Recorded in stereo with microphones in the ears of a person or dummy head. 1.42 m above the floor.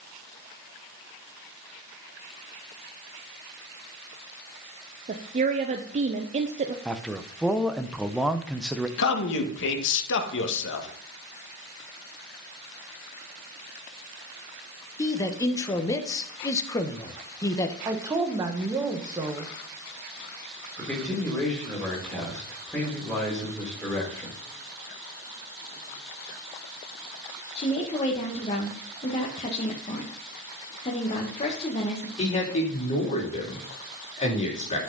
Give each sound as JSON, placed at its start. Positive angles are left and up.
{"t": 5.1, "sound": "a woman speaking", "side_deg": -35, "distance_m": 0.8}
{"t": 6.8, "sound": "a man speaking", "side_deg": -5, "distance_m": 0.8}
{"t": 9.0, "sound": "a man speaking", "side_deg": 70, "distance_m": 1.9}
{"t": 15.0, "sound": "a man speaking", "side_deg": 20, "distance_m": 1.2}
{"t": 17.9, "sound": "a woman speaking", "side_deg": -20, "distance_m": 1.6}
{"t": 20.8, "sound": "a man speaking", "side_deg": 0, "distance_m": 4.0}
{"t": 27.6, "sound": "a woman speaking", "side_deg": 35, "distance_m": 1.5}
{"t": 32.2, "sound": "a man speaking", "side_deg": 30, "distance_m": 3.5}